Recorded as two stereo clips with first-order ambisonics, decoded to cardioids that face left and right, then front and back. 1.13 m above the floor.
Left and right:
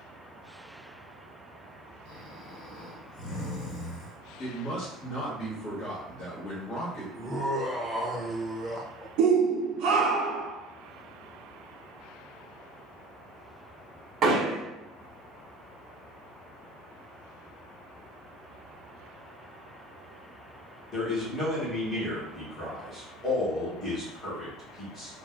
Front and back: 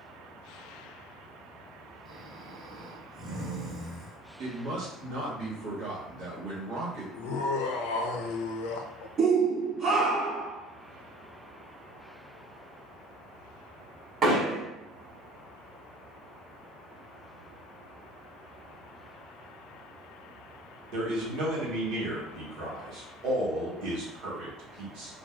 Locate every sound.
2.0 s snoring: 110° left, 1.5 m
4.4 s a man speaking: 140° left, 1.2 m
7.1 s laughter: straight ahead, 0.5 m
9.2 s a shout: 120° right, 0.6 m
14.2 s hammering: 135° right, 1.1 m
20.9 s a man speaking: 160° left, 1.4 m